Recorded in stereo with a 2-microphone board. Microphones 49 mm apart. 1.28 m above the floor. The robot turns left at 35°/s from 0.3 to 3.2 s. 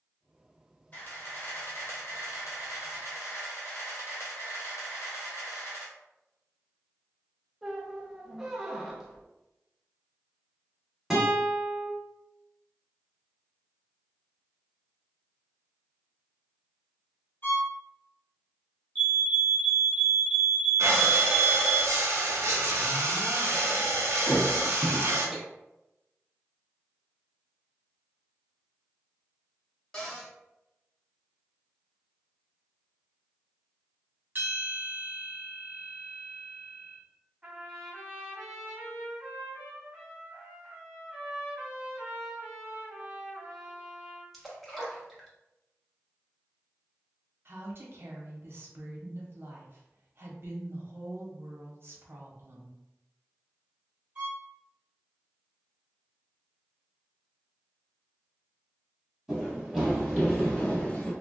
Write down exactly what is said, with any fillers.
How to carry this burden of life had been the whole world's problem.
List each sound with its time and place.
0.9 s a camera shutter: 145° left, 1.2 m; by 5.9 s 65° left, 1.2 m
7.6 s a squeak: 10° right (ahead or behind), 0.5 m
11.1 s a guitar: 10° right (ahead or behind), 1.5 m
17.4 s a violin: 40° left (ahead or behind), 0.7 m
18.9 s a fire alarm: 20° left (ahead or behind), 0.8 m
20.8 s breathing: 70° right (ahead or behind), 0.8 m
24.3 s a thud: 5° right (ahead or behind), 0.6 m
29.9 s a cupboard door: 20° left (ahead or behind), 1.1 m
34.4 s a bell: 35° right (ahead or behind), 1.1 m
37.4 s a trumpet: 10° right (ahead or behind), 1.5 m
44.3 s a splash: centre (ahead or behind), 0.8 m
47.5 s a woman speaking: 50° right (ahead or behind), 0.9 m
54.1 s a violin: 20° right (ahead or behind), 0.9 m
59.3 s running footsteps: 5° right (ahead or behind), 1.9 m; by 61.1 s 25° left (ahead or behind), 1.4 m